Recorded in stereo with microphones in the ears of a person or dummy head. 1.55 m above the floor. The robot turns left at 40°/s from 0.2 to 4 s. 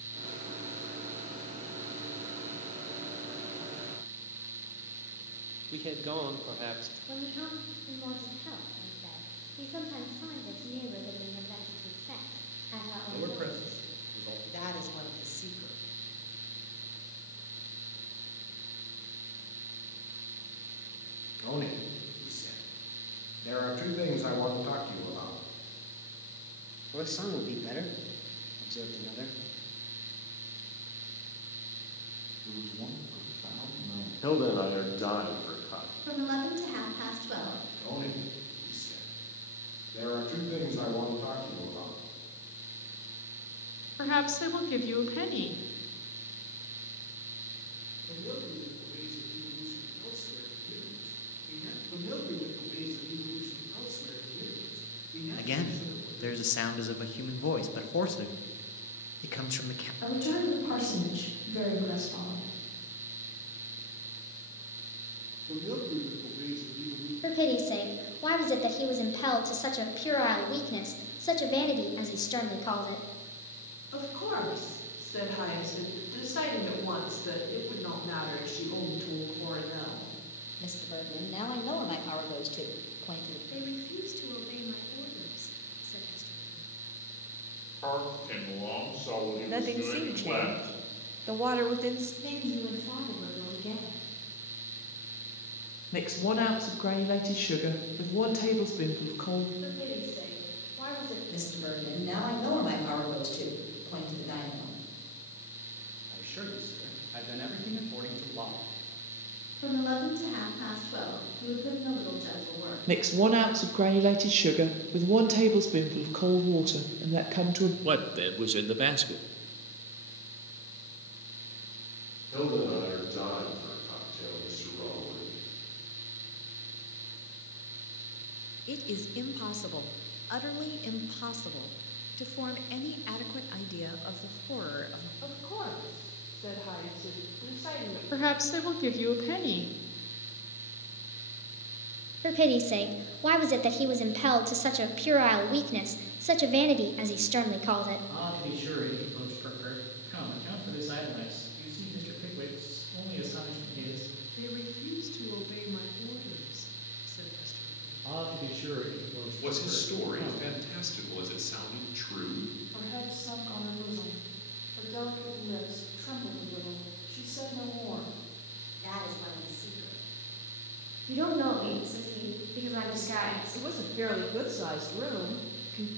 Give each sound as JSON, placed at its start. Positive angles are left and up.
{"t": 5.7, "sound": "a man speaking", "side_deg": -35, "distance_m": 0.8}
{"t": 7.1, "sound": "a woman speaking", "side_deg": 0, "distance_m": 1.3}
{"t": 13.1, "sound": "a man speaking", "side_deg": -50, "distance_m": 1.2}
{"t": 14.5, "sound": "a woman speaking", "side_deg": 40, "distance_m": 1.6}
{"t": 21.4, "sound": "a man speaking", "side_deg": 60, "distance_m": 2.0}
{"t": 26.9, "sound": "a man speaking", "side_deg": 0, "distance_m": 1.7}
{"t": 32.5, "sound": "a man speaking", "side_deg": -20, "distance_m": 1.4}
{"t": 34.2, "sound": "a man speaking", "side_deg": 30, "distance_m": 1.4}
{"t": 36.1, "sound": "a woman speaking", "side_deg": -75, "distance_m": 2.5}
{"t": 37.8, "sound": "a man speaking", "side_deg": 30, "distance_m": 6.0}
{"t": 44.0, "sound": "a woman speaking", "side_deg": 70, "distance_m": 1.0}
{"t": 48.1, "sound": "a man speaking", "side_deg": 30, "distance_m": 5.5}
{"t": 51.9, "sound": "a man speaking", "side_deg": 15, "distance_m": 3.5}
{"t": 55.4, "sound": "a man speaking", "side_deg": 70, "distance_m": 1.2}
{"t": 60.0, "sound": "a woman speaking", "side_deg": 70, "distance_m": 3.0}
{"t": 65.5, "sound": "a man speaking", "side_deg": -25, "distance_m": 2.5}
{"t": 67.2, "sound": "a woman speaking", "side_deg": 20, "distance_m": 1.5}
{"t": 73.9, "sound": "a woman speaking", "side_deg": 85, "distance_m": 3.0}
{"t": 80.6, "sound": "a woman speaking", "side_deg": 30, "distance_m": 1.4}
{"t": 83.5, "sound": "a woman speaking", "side_deg": 65, "distance_m": 1.8}
{"t": 87.8, "sound": "a man speaking", "side_deg": 10, "distance_m": 3.5}
{"t": 89.5, "sound": "a woman speaking", "side_deg": -20, "distance_m": 1.1}
{"t": 92.2, "sound": "a woman speaking", "side_deg": 30, "distance_m": 2.0}
{"t": 95.9, "sound": "a woman speaking", "side_deg": 55, "distance_m": 0.9}
{"t": 99.6, "sound": "a woman speaking", "side_deg": 35, "distance_m": 3.0}
{"t": 101.3, "sound": "a woman speaking", "side_deg": 65, "distance_m": 5.5}
{"t": 106.1, "sound": "a man speaking", "side_deg": -15, "distance_m": 2.5}
{"t": 109.6, "sound": "a woman speaking", "side_deg": 65, "distance_m": 3.5}
{"t": 112.9, "sound": "a woman speaking", "side_deg": -45, "distance_m": 0.5}
{"t": 117.8, "sound": "a man speaking", "side_deg": -40, "distance_m": 0.7}
{"t": 122.3, "sound": "a man speaking", "side_deg": 20, "distance_m": 5.5}
{"t": 128.7, "sound": "a woman speaking", "side_deg": 70, "distance_m": 0.9}
{"t": 135.2, "sound": "a woman speaking", "side_deg": 30, "distance_m": 1.3}
{"t": 138.1, "sound": "a woman speaking", "side_deg": 15, "distance_m": 1.0}
{"t": 142.2, "sound": "a woman speaking", "side_deg": -40, "distance_m": 0.9}
{"t": 148.1, "sound": "a man speaking", "side_deg": -65, "distance_m": 2.0}
{"t": 154.4, "sound": "a woman speaking", "side_deg": 70, "distance_m": 1.9}
{"t": 158.0, "sound": "a man speaking", "side_deg": -25, "distance_m": 1.3}
{"t": 159.4, "sound": "a man speaking", "side_deg": 55, "distance_m": 3.0}
{"t": 162.7, "sound": "a woman speaking", "side_deg": 30, "distance_m": 3.0}
{"t": 168.8, "sound": "a woman speaking", "side_deg": 45, "distance_m": 5.0}
{"t": 171.1, "sound": "a woman speaking", "side_deg": -40, "distance_m": 2.5}
{"t": 173.5, "sound": "a woman speaking", "side_deg": -20, "distance_m": 1.4}